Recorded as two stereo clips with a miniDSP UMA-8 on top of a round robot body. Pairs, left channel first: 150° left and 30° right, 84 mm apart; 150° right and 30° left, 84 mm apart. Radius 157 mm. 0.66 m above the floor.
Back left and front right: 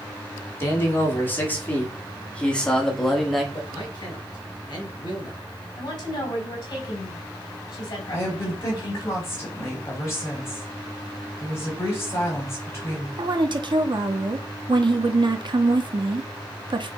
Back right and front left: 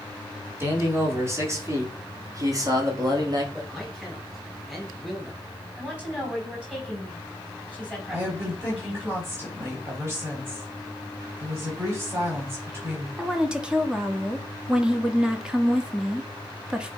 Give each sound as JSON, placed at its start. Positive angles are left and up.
{"t": 0.6, "sound": "a man speaking", "azimuth_deg": 90, "distance_m": 3.0}
{"t": 3.5, "sound": "a man speaking", "azimuth_deg": 115, "distance_m": 4.5}
{"t": 5.8, "sound": "a woman speaking", "azimuth_deg": 105, "distance_m": 4.0}
{"t": 8.1, "sound": "a woman speaking", "azimuth_deg": 90, "distance_m": 4.5}
{"t": 13.2, "sound": "a woman speaking", "azimuth_deg": -50, "distance_m": 1.2}